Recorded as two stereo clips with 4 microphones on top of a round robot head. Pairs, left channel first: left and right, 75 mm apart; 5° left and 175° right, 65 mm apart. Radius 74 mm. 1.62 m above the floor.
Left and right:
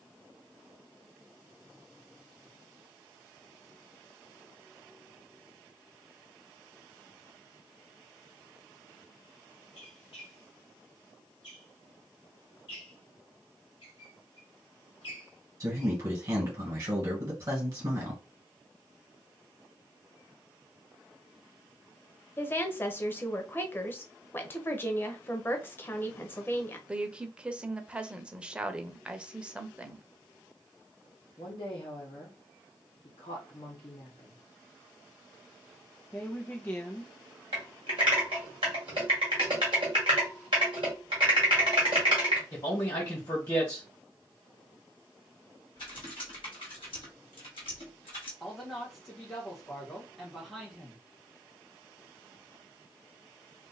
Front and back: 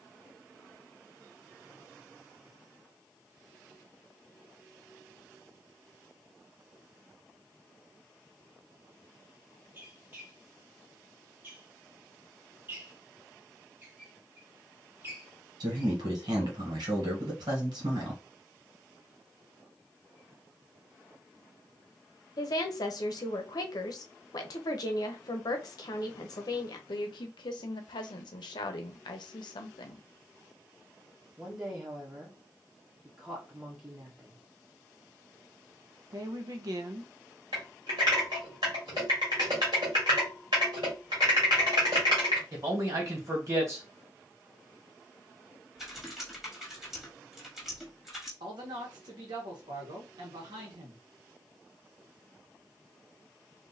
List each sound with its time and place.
9.7 s a squeak: 135° left, 1.6 m
15.6 s a man speaking: 150° right, 1.7 m
22.4 s a woman speaking: 30° left, 0.8 m
26.9 s a woman speaking: 15° right, 0.7 m
31.4 s a woman speaking: 110° left, 1.0 m
36.1 s a woman speaking: 155° left, 0.8 m
37.5 s typing on a keyboard: 130° right, 1.5 m
42.5 s a man speaking: 140° left, 1.8 m
45.8 s typing on a keyboard: 100° left, 1.6 m
48.4 s a man speaking: 175° left, 1.4 m